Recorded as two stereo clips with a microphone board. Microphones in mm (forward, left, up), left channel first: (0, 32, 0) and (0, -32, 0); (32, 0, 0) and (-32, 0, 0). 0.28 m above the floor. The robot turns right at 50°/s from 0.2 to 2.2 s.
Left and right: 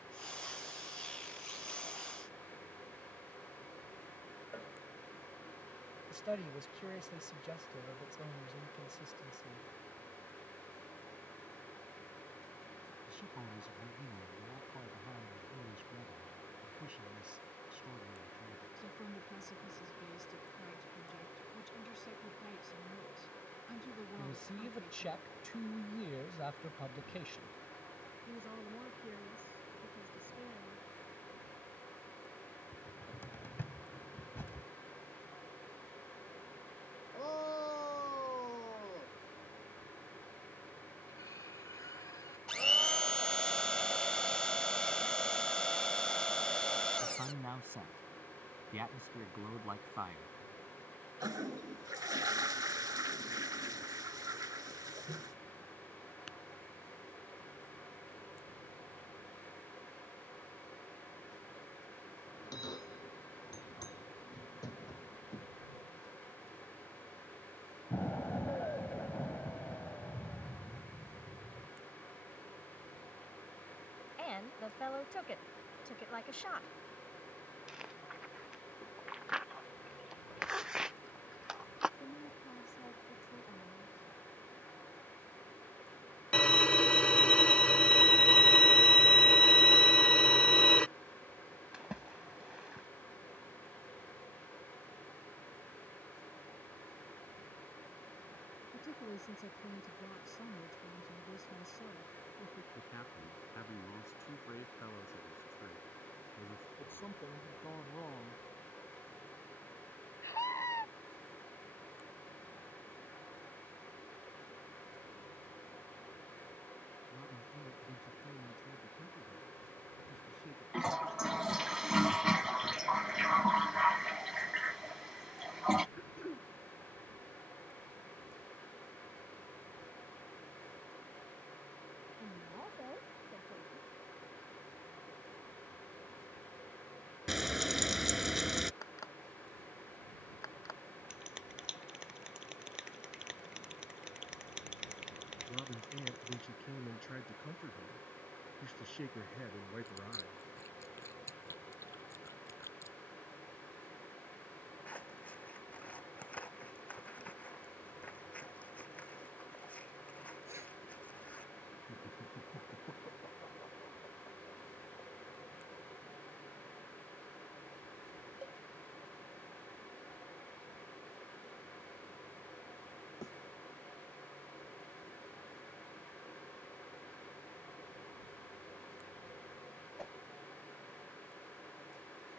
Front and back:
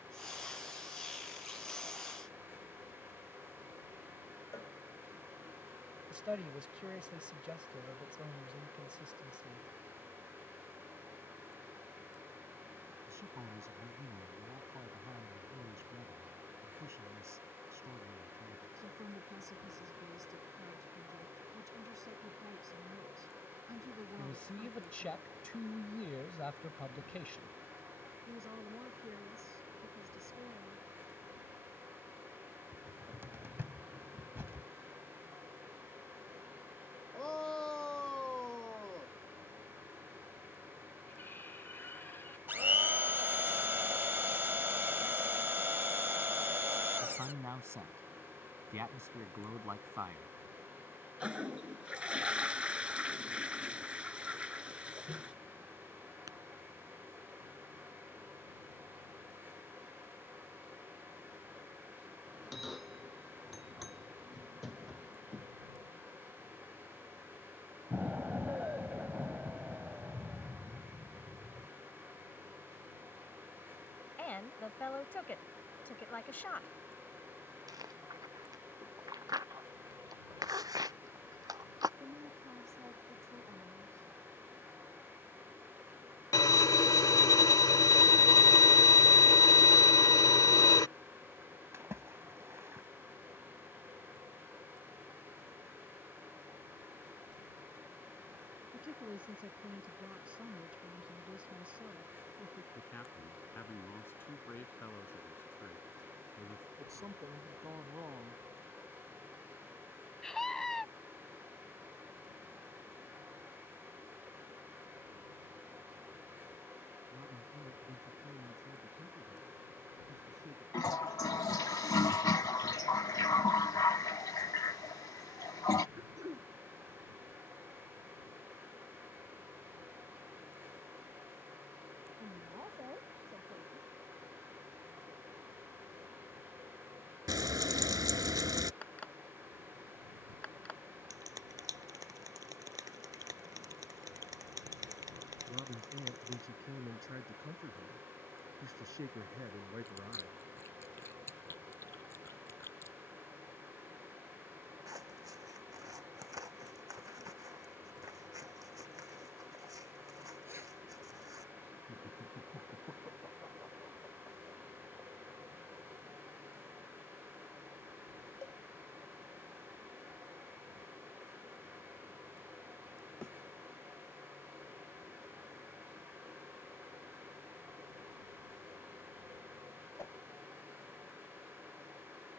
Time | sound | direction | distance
4.5 | a cowbell | 30° left | ?
6.1 | a man speaking | 150° right | ?
13.1 | a man speaking | 160° right | ?
18.8 | a woman speaking | 175° left | ?
24.2 | a man speaking | 35° left | ?
28.3 | a woman speaking | 150° right | ?
32.7 | a cupboard door | 135° left | ?
37.1 | a shout | 75° left | ?
41.1 | cutlery clinking | 55° left | ?
42.5 | a blender | 155° left | ?
47.0 | a man speaking | 140° right | ?
51.2 | a toilet flushing | 110° right | ?
56.3 | tapping | 170° left | ?
62.3 | a bell | 90° left | ?
67.9 | an explosion | 125° left | ?
74.2 | a woman speaking | 35° left | ?
77.7 | chewing | 170° right | ?
82.0 | a woman speaking | 135° left | ?
86.3 | a violin | 15° left | ?
91.7 | a splash | 160° right | ?
98.7 | a woman speaking | 110° left | ?
102.8 | a man speaking | 50° left | ?
106.8 | a woman speaking | 145° left | ?
110.2 | a scream | 80° left | ?
117.1 | a man speaking | straight behind | ?
120.7 | a toilet flushing | 10° right | ?
126.0 | throat clearing | 160° left | ?
132.2 | a woman speaking | 155° right | ?
137.3 | frying | 175° right | ?
138.8 | an alarm clock | 65° left | ?
141.1 | a finger snap | 165° right | ?
145.5 | a man speaking | 170° left | ?
149.8 | chewing | 45° left | ?
154.8 | scissors | 155° left | ?
160.4 | keys jangling | 135° right | ?
161.9 | laughter | 75° left | ?
168.4 | a cowbell | 30° right | ?
173.2 | a thud | 75° left | ?
180.0 | a whoosh | 10° left | ?